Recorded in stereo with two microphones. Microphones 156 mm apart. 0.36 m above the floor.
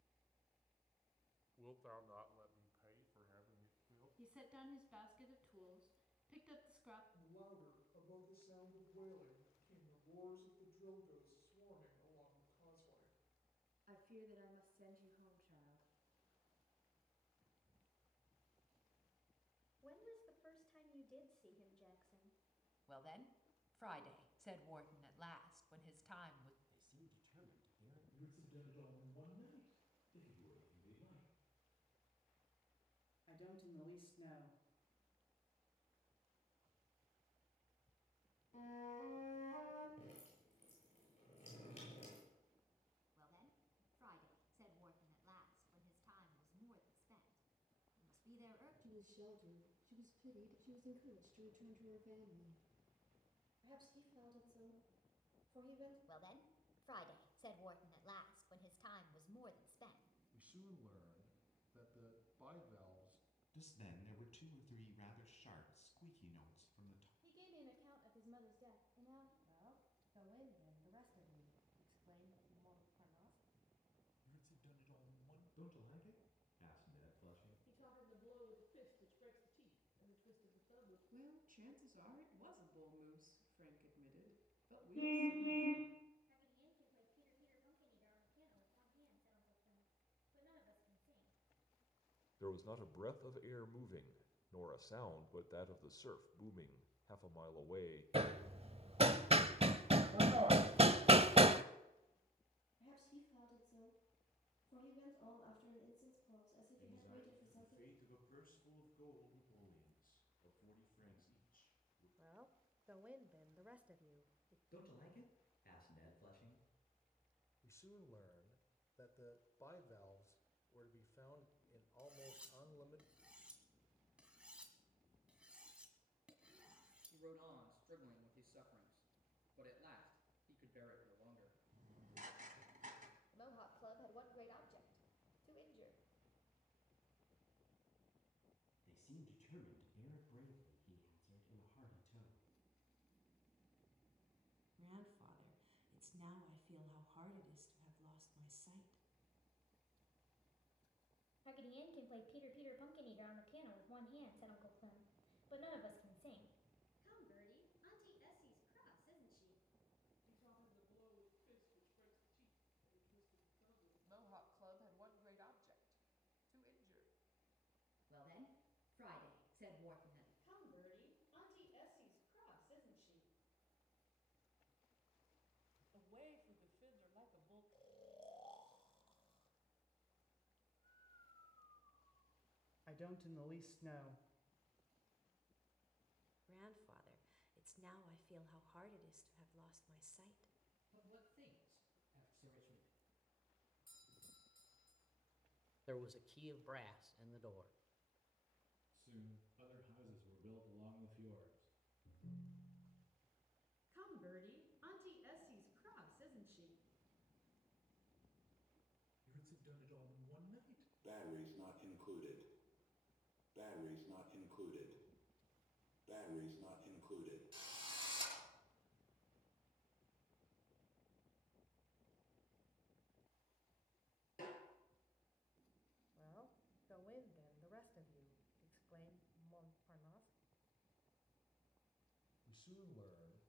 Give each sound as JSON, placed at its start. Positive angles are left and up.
{"t": 1.6, "sound": "a man speaking", "side_deg": 5, "distance_m": 1.0}
{"t": 4.2, "sound": "a woman speaking", "side_deg": -5, "distance_m": 3.5}
{"t": 7.1, "sound": "a woman speaking", "side_deg": 85, "distance_m": 9.0}
{"t": 13.9, "sound": "a woman speaking", "side_deg": -70, "distance_m": 4.0}
{"t": 19.8, "sound": "a woman speaking", "side_deg": 5, "distance_m": 1.4}
{"t": 22.9, "sound": "a woman speaking", "side_deg": 0, "distance_m": 1.9}
{"t": 26.6, "sound": "a woman speaking", "side_deg": -30, "distance_m": 2.5}
{"t": 28.1, "sound": "a man speaking", "side_deg": 50, "distance_m": 7.0}
{"t": 33.3, "sound": "a man speaking", "side_deg": 35, "distance_m": 5.0}
{"t": 38.5, "sound": "a flute", "side_deg": 50, "distance_m": 3.5}
{"t": 40.0, "sound": "dripping", "side_deg": 45, "distance_m": 9.0}
{"t": 43.2, "sound": "a woman speaking", "side_deg": -20, "distance_m": 2.5}
{"t": 48.8, "sound": "a woman speaking", "side_deg": -55, "distance_m": 5.5}
{"t": 53.6, "sound": "a woman speaking", "side_deg": -25, "distance_m": 6.5}
{"t": 56.1, "sound": "a woman speaking", "side_deg": 30, "distance_m": 1.5}
{"t": 60.3, "sound": "a man speaking", "side_deg": -10, "distance_m": 3.0}
{"t": 63.5, "sound": "a man speaking", "side_deg": 45, "distance_m": 3.0}
{"t": 67.2, "sound": "a woman speaking", "side_deg": -25, "distance_m": 1.7}
{"t": 69.5, "sound": "a woman speaking", "side_deg": -30, "distance_m": 3.0}
{"t": 74.2, "sound": "a man speaking", "side_deg": 60, "distance_m": 2.5}
{"t": 75.6, "sound": "a man speaking", "side_deg": 55, "distance_m": 3.5}
{"t": 77.7, "sound": "a woman speaking", "side_deg": 50, "distance_m": 3.5}
{"t": 81.1, "sound": "a woman speaking", "side_deg": -65, "distance_m": 4.0}
{"t": 85.0, "sound": "a car horn", "side_deg": 45, "distance_m": 8.5}
{"t": 86.3, "sound": "a woman speaking", "side_deg": -80, "distance_m": 5.5}
{"t": 92.4, "sound": "a man speaking", "side_deg": 25, "distance_m": 0.9}
{"t": 98.1, "sound": "hammering", "side_deg": -40, "distance_m": 0.6}
{"t": 102.8, "sound": "a woman speaking", "side_deg": 45, "distance_m": 7.0}
{"t": 106.8, "sound": "a man speaking", "side_deg": 65, "distance_m": 5.0}
{"t": 112.2, "sound": "a woman speaking", "side_deg": -10, "distance_m": 1.0}
{"t": 114.7, "sound": "a man speaking", "side_deg": 75, "distance_m": 6.5}
{"t": 117.6, "sound": "a man speaking", "side_deg": 20, "distance_m": 1.5}
{"t": 122.0, "sound": "cutlery clinking", "side_deg": -5, "distance_m": 1.9}
{"t": 127.1, "sound": "a man speaking", "side_deg": -70, "distance_m": 5.5}
{"t": 131.7, "sound": "dishes clattering", "side_deg": -55, "distance_m": 2.0}
{"t": 133.3, "sound": "a woman speaking", "side_deg": 35, "distance_m": 1.2}
{"t": 138.8, "sound": "a woman speaking", "side_deg": 50, "distance_m": 3.0}
{"t": 144.8, "sound": "a woman speaking", "side_deg": -40, "distance_m": 3.0}
{"t": 151.4, "sound": "a woman speaking", "side_deg": 40, "distance_m": 1.7}
{"t": 157.0, "sound": "a woman speaking", "side_deg": 75, "distance_m": 5.0}
{"t": 160.3, "sound": "a woman speaking", "side_deg": 70, "distance_m": 8.5}
{"t": 164.0, "sound": "a woman speaking", "side_deg": -20, "distance_m": 2.0}
{"t": 168.1, "sound": "a woman speaking", "side_deg": -80, "distance_m": 5.0}
{"t": 170.4, "sound": "a woman speaking", "side_deg": 40, "distance_m": 7.0}
{"t": 175.9, "sound": "a woman speaking", "side_deg": -50, "distance_m": 2.0}
{"t": 177.7, "sound": "snoring", "side_deg": 35, "distance_m": 1.4}
{"t": 182.9, "sound": "a man speaking", "side_deg": 5, "distance_m": 1.1}
{"t": 186.5, "sound": "a woman speaking", "side_deg": -5, "distance_m": 1.5}
{"t": 190.9, "sound": "a man speaking", "side_deg": -65, "distance_m": 3.5}
{"t": 193.9, "sound": "a doorbell", "side_deg": 70, "distance_m": 6.0}
{"t": 195.9, "sound": "a man speaking", "side_deg": 0, "distance_m": 0.9}
{"t": 198.9, "sound": "a man speaking", "side_deg": -55, "distance_m": 4.5}
{"t": 202.1, "sound": "a ringtone", "side_deg": 80, "distance_m": 2.5}
{"t": 203.9, "sound": "a woman speaking", "side_deg": -15, "distance_m": 4.5}
{"t": 209.3, "sound": "a man speaking", "side_deg": -75, "distance_m": 5.5}
{"t": 211.0, "sound": "breathing", "side_deg": -40, "distance_m": 6.0}
{"t": 217.5, "sound": "a drill", "side_deg": -30, "distance_m": 7.0}
{"t": 224.4, "sound": "a snare drum", "side_deg": 60, "distance_m": 7.5}
{"t": 226.2, "sound": "a woman speaking", "side_deg": 10, "distance_m": 1.4}
{"t": 232.5, "sound": "a man speaking", "side_deg": 35, "distance_m": 1.7}